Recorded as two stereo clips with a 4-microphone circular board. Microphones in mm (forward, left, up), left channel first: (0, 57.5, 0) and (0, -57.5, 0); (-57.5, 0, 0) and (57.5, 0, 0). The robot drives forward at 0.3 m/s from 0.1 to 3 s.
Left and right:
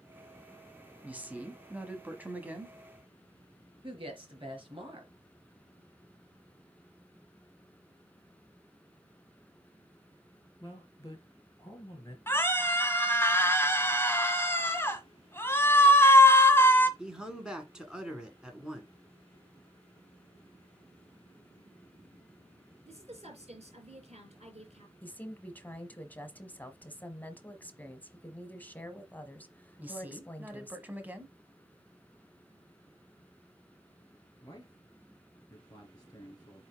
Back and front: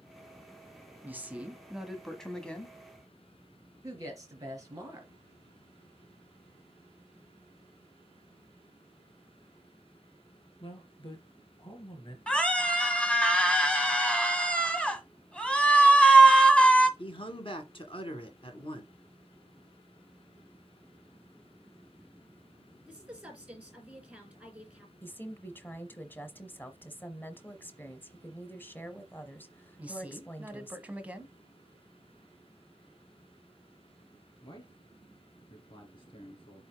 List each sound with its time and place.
1.0 s a woman speaking: 40° right, 1.0 m; by 2.8 s 135° right, 1.0 m
3.8 s a woman speaking: 55° right, 3 m
10.6 s a man speaking: 145° left, 3.5 m
12.3 s a scream: 120° left, 1.3 m
17.0 s a man speaking: 175° right, 1.9 m
22.9 s a woman speaking: 80° right, 4 m
25.0 s a woman speaking: 140° left, 1.0 m
29.8 s a woman speaking: 50° right, 1.0 m
34.4 s a man speaking: 140° left, 3 m